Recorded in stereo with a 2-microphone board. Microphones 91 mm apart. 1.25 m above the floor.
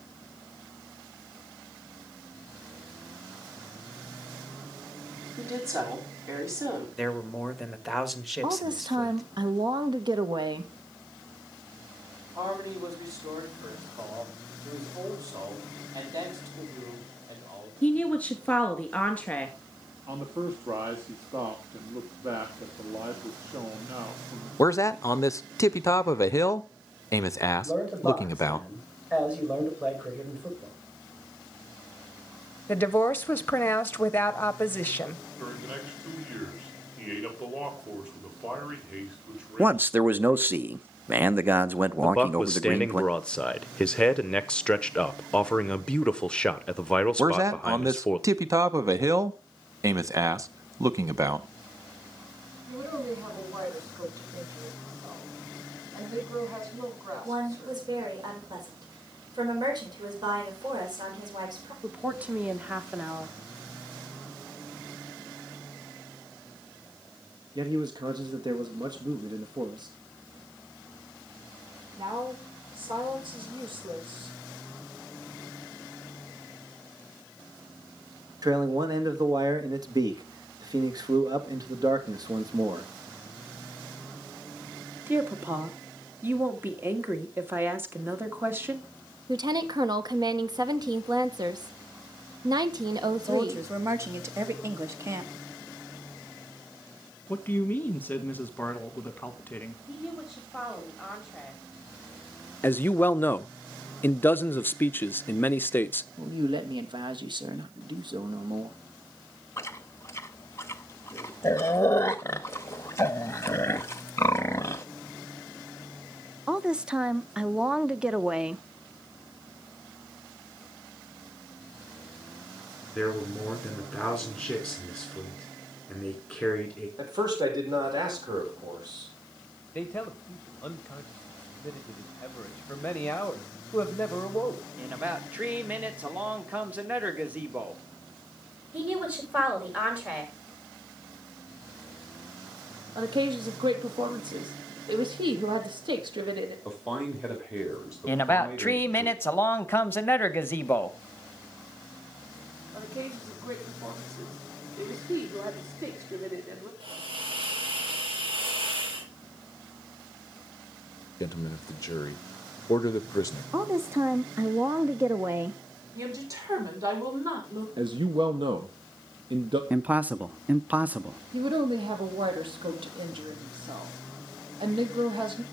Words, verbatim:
He did so very soon. There were more than a thousand ships. All this time, I longed to get away. Harmony was restored first of all to his own soul, and thence to the room and all. He knew what should follow the entree. On the first rise, he stopped and looked back at the light which shone out. Where's that? On this tippy top of a hill? Amos asked, looking about. As you learn to play cricket and football. The divorce was pronounced without opposition. During the next two years, he ate up the law course with a fiery haste which... Once there was no sea, and the gods went walking over the green... The buck was standing broadside, his head and neck stretched up, offering a beautiful shot at the vital spot behind his forelock. Where's that? On this tippy top of a hill? Amos asked, looking about. You would only have a wider scope to think of, and Negro has no grasp. One was very unpleasant. From a merchant who was buying a forest on his wife's property. Report to me in half an hour. Yet he was conscious that there was much movement in the forest. Now, silence is useless. Trailing one end of the wire in its beak, the phoenix flew up into the darkness once more. Dear Papa, you won't be angry if I ask another question? Lieutenant Colonel commanding seventeenth Lancers, nineteen oh three. Soldiers were marching into every English camp. What do you mean? Said Missus Bartle with a palpitating. He knew what should follow the entree. As you well know, in dozens of speeches in many states. Will you let me advise you, sir, not to do so no more? All this time, I longed to get away. There were more than a thousand ships in this fleet, and they carried a... At first I did not ask her, of course. They tell of people unconsciously submitted to this hemorrhage for many hours, who have never awoke. In about three minutes, along comes another gazebo. He knew what should follow the entree. On occasions of great performances, it was he who had the stakes driven in it. A fine head of hair is the... In about three minutes, along comes another gazebo. On occasions of great performances, it was he who had the stakes driven in it. Gentlemen of the jury, order the prisoner. All this time, I long to get away. You're determined I will not look... As you well know, in Impossible. Impossible. He would only have a wider scope to injure himself. And Negro has...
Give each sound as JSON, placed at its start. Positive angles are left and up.
{"t": 5.4, "sound": "a woman speaking", "side_deg": -30, "distance_m": 8.0}
{"t": 7.0, "sound": "a man speaking", "side_deg": 0, "distance_m": 1.6}
{"t": 8.4, "sound": "a woman speaking", "side_deg": -55, "distance_m": 1.3}
{"t": 12.3, "sound": "a man speaking", "side_deg": -40, "distance_m": 6.5}
{"t": 17.8, "sound": "a woman speaking", "side_deg": 15, "distance_m": 2.5}
{"t": 20.1, "sound": "a man speaking", "side_deg": -30, "distance_m": 1.6}
{"t": 24.6, "sound": "a man speaking", "side_deg": 35, "distance_m": 0.6}
{"t": 27.6, "sound": "a man speaking", "side_deg": -15, "distance_m": 6.5}
{"t": 32.7, "sound": "a woman speaking", "side_deg": 20, "distance_m": 1.0}
{"t": 35.4, "sound": "a man speaking", "side_deg": -10, "distance_m": 4.0}
{"t": 39.6, "sound": "a man speaking", "side_deg": -25, "distance_m": 0.6}
{"t": 42.0, "sound": "a man speaking", "side_deg": 10, "distance_m": 0.9}
{"t": 47.2, "sound": "a man speaking", "side_deg": -40, "distance_m": 0.7}
{"t": 52.7, "sound": "a woman speaking", "side_deg": -35, "distance_m": 8.5}
{"t": 57.2, "sound": "a woman speaking", "side_deg": -55, "distance_m": 4.5}
{"t": 61.8, "sound": "a woman speaking", "side_deg": -15, "distance_m": 1.4}
{"t": 67.5, "sound": "a man speaking", "side_deg": -55, "distance_m": 1.3}
{"t": 72.0, "sound": "a woman speaking", "side_deg": -75, "distance_m": 5.5}
{"t": 78.4, "sound": "a man speaking", "side_deg": -50, "distance_m": 1.8}
{"t": 85.1, "sound": "a woman speaking", "side_deg": -25, "distance_m": 1.9}
{"t": 89.3, "sound": "a woman speaking", "side_deg": -50, "distance_m": 1.2}
{"t": 93.2, "sound": "a woman speaking", "side_deg": -35, "distance_m": 1.6}
{"t": 97.3, "sound": "a man speaking", "side_deg": 20, "distance_m": 1.4}
{"t": 99.9, "sound": "a woman speaking", "side_deg": -5, "distance_m": 2.5}
{"t": 102.6, "sound": "a man speaking", "side_deg": 20, "distance_m": 0.5}
{"t": 106.2, "sound": "a man speaking", "side_deg": -60, "distance_m": 1.5}
{"t": 109.6, "sound": "chewing", "side_deg": 30, "distance_m": 0.7}
{"t": 116.5, "sound": "a woman speaking", "side_deg": -10, "distance_m": 0.7}
{"t": 123.0, "sound": "a man speaking", "side_deg": 5, "distance_m": 4.0}
{"t": 127.0, "sound": "a man speaking", "side_deg": -50, "distance_m": 5.5}
{"t": 129.8, "sound": "a man speaking", "side_deg": 20, "distance_m": 1.0}
{"t": 134.8, "sound": "a man speaking", "side_deg": -20, "distance_m": 1.8}
{"t": 138.7, "sound": "a woman speaking", "side_deg": -15, "distance_m": 5.5}
{"t": 142.9, "sound": "a woman speaking", "side_deg": -65, "distance_m": 2.5}
{"t": 146.7, "sound": "a man speaking", "side_deg": -10, "distance_m": 2.5}
{"t": 148.1, "sound": "a man speaking", "side_deg": 25, "distance_m": 1.0}
{"t": 152.7, "sound": "a woman speaking", "side_deg": -35, "distance_m": 3.5}
{"t": 156.8, "sound": "a hiss", "side_deg": -80, "distance_m": 5.0}
{"t": 161.2, "sound": "a man speaking", "side_deg": 40, "distance_m": 0.6}
{"t": 163.5, "sound": "a woman speaking", "side_deg": -30, "distance_m": 0.6}
{"t": 165.9, "sound": "a woman speaking", "side_deg": -40, "distance_m": 5.5}
{"t": 167.8, "sound": "a man speaking", "side_deg": -65, "distance_m": 1.1}
{"t": 169.7, "sound": "a man speaking", "side_deg": -15, "distance_m": 0.5}
{"t": 171.3, "sound": "a woman speaking", "side_deg": -70, "distance_m": 3.0}